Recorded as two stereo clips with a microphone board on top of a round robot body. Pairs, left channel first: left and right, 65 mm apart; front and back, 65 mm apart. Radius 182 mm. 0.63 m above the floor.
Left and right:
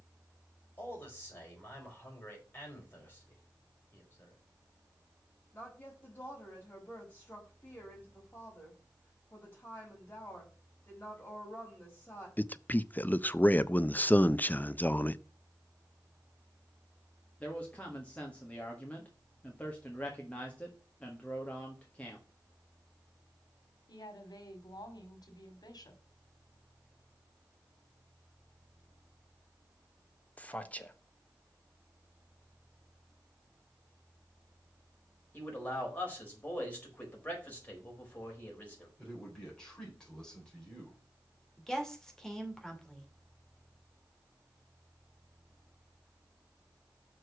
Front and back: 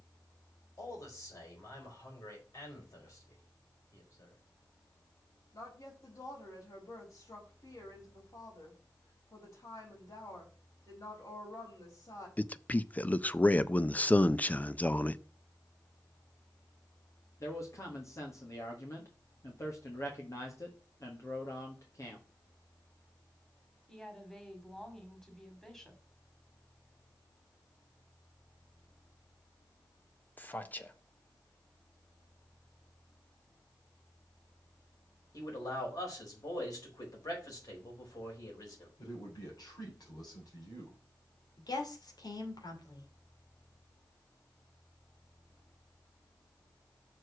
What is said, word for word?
"All the same, I'm hungry and thirsty," he observed. Not yet the daughter at her birth struck fear into the father, for the time and dower did not o'errun this sight. It's a peak that looks red when the sun shines on it. There was common sense in the argument, and Thurston recognized it and rode on to camp. He had a vague longing to be a bishop. Faccia. He would allow us as boys to quit the breakfast table before he had risen. But it would be a treat to listen to you. Guests came promptly.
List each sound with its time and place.
0.8 s a man speaking: 30° left, 4.5 m
5.5 s a woman speaking: 30° left, 4.5 m
12.4 s a man speaking: 45° left, 0.7 m
17.4 s a man speaking: 25° left, 1.9 m
23.9 s a woman speaking: 85° left, 2 m
30.4 s a man speaking: 40° left, 1.3 m
35.3 s a man speaking: 25° left, 4.5 m
39.0 s a man speaking: 10° left, 4 m
41.6 s a woman speaking: 10° left, 2.5 m